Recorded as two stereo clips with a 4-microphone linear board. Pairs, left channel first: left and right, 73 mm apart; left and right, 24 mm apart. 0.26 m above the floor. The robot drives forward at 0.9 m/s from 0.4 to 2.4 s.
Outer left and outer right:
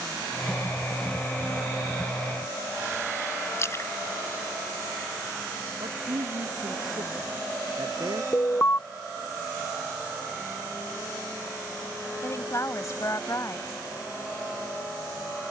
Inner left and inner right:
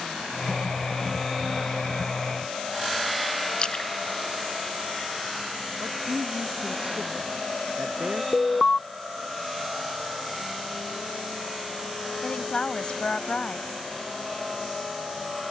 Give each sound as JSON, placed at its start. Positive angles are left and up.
{"t": 3.6, "sound": "a splash", "side_deg": 35}
{"t": 5.8, "sound": "a man speaking", "side_deg": -65}
{"t": 8.3, "sound": "an alarm", "side_deg": 30}
{"t": 12.2, "sound": "a woman speaking", "side_deg": 40}